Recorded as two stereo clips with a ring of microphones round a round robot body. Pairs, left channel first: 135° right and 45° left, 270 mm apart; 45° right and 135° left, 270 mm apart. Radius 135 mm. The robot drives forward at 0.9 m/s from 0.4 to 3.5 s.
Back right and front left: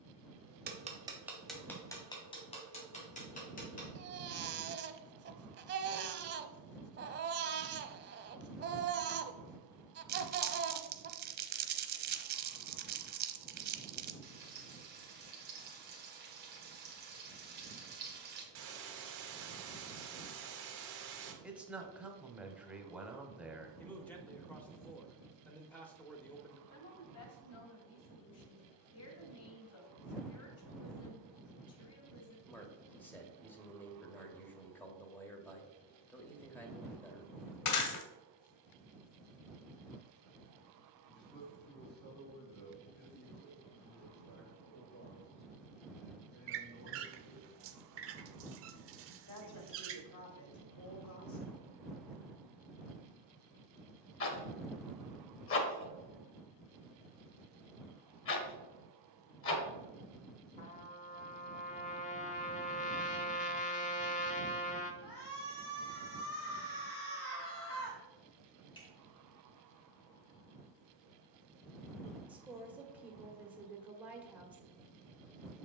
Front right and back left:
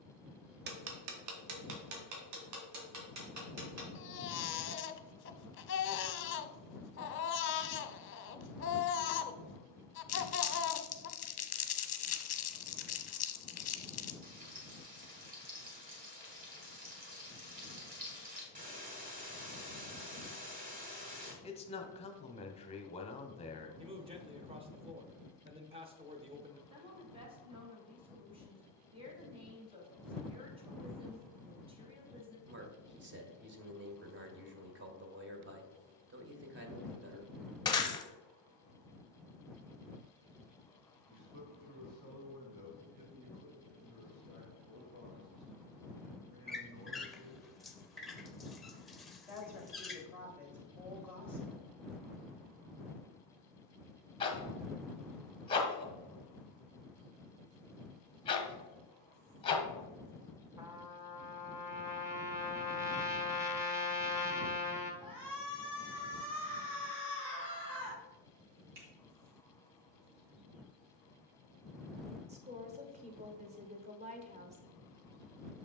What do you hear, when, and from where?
0.7 s ticking: 90° left, 1.0 m; by 3.9 s 165° left, 3 m
4.0 s a baby crying: 5° right, 0.6 m
10.1 s crumpling: 5° left, 0.7 m
14.2 s frying: 90° left, 1.8 m
18.6 s a hiss: 75° left, 1.3 m
21.4 s a man speaking: 35° right, 0.8 m
23.8 s a man speaking: 150° left, 0.8 m
26.7 s a woman speaking: 155° right, 2 m
32.5 s a man speaking: 145° left, 1.0 m
37.6 s breaking glass: 120° right, 0.9 m
41.1 s a man speaking: 175° left, 3 m
46.5 s a squeak: 45° left, 0.6 m
49.3 s a woman speaking: 145° right, 1.8 m
54.2 s a zipper: 110° right, 1.2 m
60.6 s a trumpet: 155° right, 0.9 m
65.0 s a shout: 160° right, 1.4 m
68.8 s a finger snap: 155° left, 2.5 m
72.3 s a woman speaking: 125° left, 1.2 m